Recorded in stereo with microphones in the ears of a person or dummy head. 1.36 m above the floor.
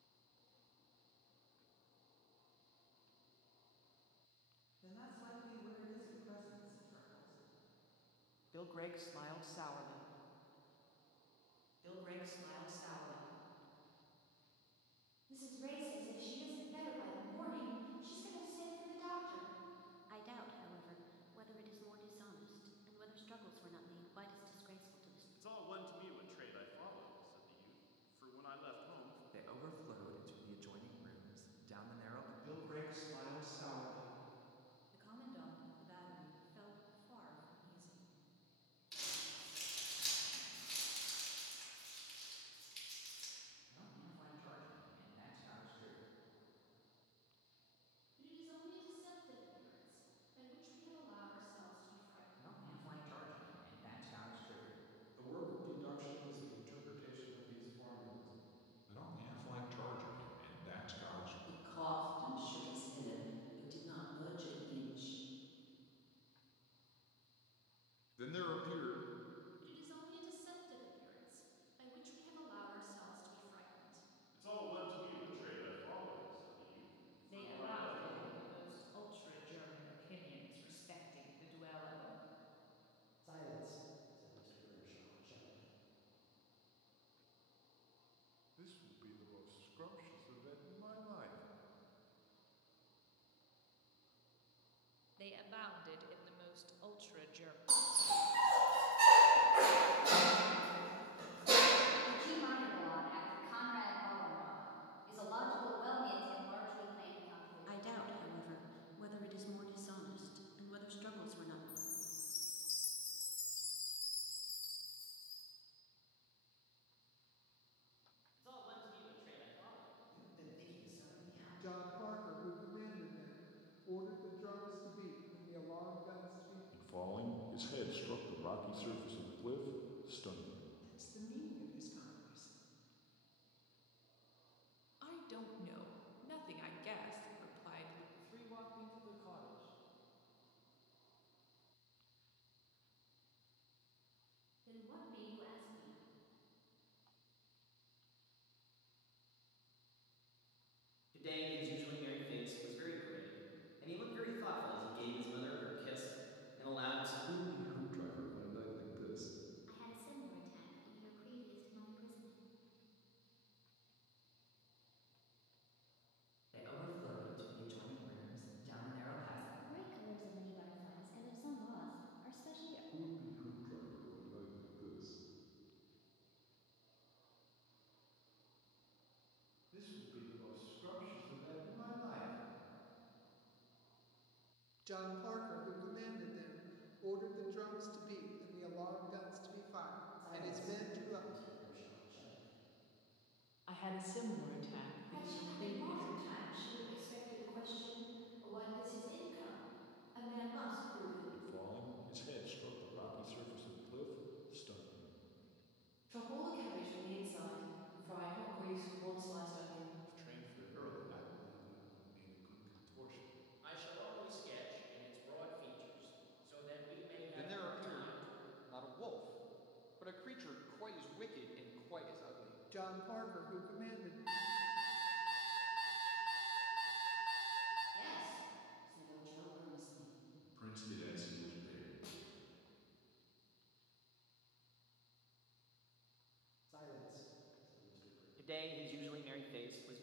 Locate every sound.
4.8 s a woman speaking: 30° left (ahead or behind), 1.1 m
8.5 s a man speaking: 20° left (ahead or behind), 0.5 m
11.8 s a man speaking: 75° right (ahead or behind), 1.9 m
15.3 s a woman speaking: 15° right (ahead or behind), 2.5 m
20.1 s a woman speaking: 10° right (ahead or behind), 0.7 m
25.4 s a man speaking: 75° left (ahead or behind), 0.7 m
29.3 s a man speaking: 65° right (ahead or behind), 0.7 m
32.4 s a man speaking: 75° right (ahead or behind), 2.5 m
34.9 s a woman speaking: 15° right (ahead or behind), 1.3 m
38.9 s crumpling: 5° left (ahead or behind), 2.5 m
43.7 s a man speaking: 75° right (ahead or behind), 1.1 m
48.2 s a woman speaking: 45° right (ahead or behind), 2 m
52.4 s a man speaking: 15° left (ahead or behind), 1.3 m
55.2 s a man speaking: 70° right (ahead or behind), 1.9 m
58.9 s a man speaking: 40° left (ahead or behind), 1.1 m
61.5 s a woman speaking: 50° left (ahead or behind), 1.9 m
68.2 s a man speaking: 65° left (ahead or behind), 0.5 m
69.6 s a woman speaking: 70° right (ahead or behind), 1.5 m
74.3 s a man speaking: 85° left, 2 m
77.3 s a woman speaking: 35° left (ahead or behind), 0.7 m
83.2 s a man speaking: 10° left (ahead or behind), 1.5 m
88.6 s a man speaking: 45° right (ahead or behind), 0.8 m
95.2 s a woman speaking: 55° right (ahead or behind), 0.5 m
97.7 s a dog barking: 30° right (ahead or behind), 1.8 m
102.1 s a woman speaking: 10° left (ahead or behind), 2.5 m
107.7 s a woman speaking: 80° left, 0.8 m
111.7 s a chime: 55° left (ahead or behind), 1.3 m
118.4 s a man speaking: 5° right (ahead or behind), 2 m
120.1 s a man speaking: 75° left (ahead or behind), 2.5 m
121.6 s a woman speaking: 25° left (ahead or behind), 0.5 m
126.7 s a man speaking: 25° left (ahead or behind), 0.5 m
130.8 s a woman speaking: 50° left (ahead or behind), 1.0 m
135.0 s a woman speaking: 65° left (ahead or behind), 0.8 m
138.1 s a man speaking: 15° left (ahead or behind), 0.7 m
144.7 s a woman speaking: 70° right (ahead or behind), 1.0 m
151.1 s a man speaking: 60° left (ahead or behind), 1.4 m
157.3 s a man speaking: 65° right (ahead or behind), 1.1 m
159.7 s a woman speaking: 60° left (ahead or behind), 1.3 m
166.5 s a man speaking: 80° left, 2.5 m
169.6 s a woman speaking: 40° left (ahead or behind), 0.5 m
172.9 s a man speaking: 25° right (ahead or behind), 0.8 m
179.7 s a man speaking: 60° right (ahead or behind), 1.7 m
184.9 s a woman speaking: 25° right (ahead or behind), 0.7 m
190.2 s a man speaking: 25° right (ahead or behind), 2.5 m
193.7 s a woman speaking: 35° left (ahead or behind), 0.8 m
195.1 s a woman speaking: 20° right (ahead or behind), 2.5 m
201.3 s a man speaking: 45° left (ahead or behind), 1.0 m
206.1 s a woman speaking: 20° right (ahead or behind), 1.7 m
210.1 s a man speaking: 65° right (ahead or behind), 1.4 m
213.6 s a man speaking: 70° right (ahead or behind), 1.7 m
217.3 s a man speaking: 5° left (ahead or behind), 0.6 m
222.7 s a woman speaking: 10° left (ahead or behind), 0.8 m
224.3 s an alarm clock: 5° right (ahead or behind), 1.1 m
227.9 s a woman speaking: 55° right (ahead or behind), 0.8 m
230.4 s a man speaking: 80° left, 2 m
232.0 s a snare drum: 55° left (ahead or behind), 0.8 m
236.7 s a man speaking: 20° left (ahead or behind), 1.3 m
238.4 s a man speaking: 10° right (ahead or behind), 0.5 m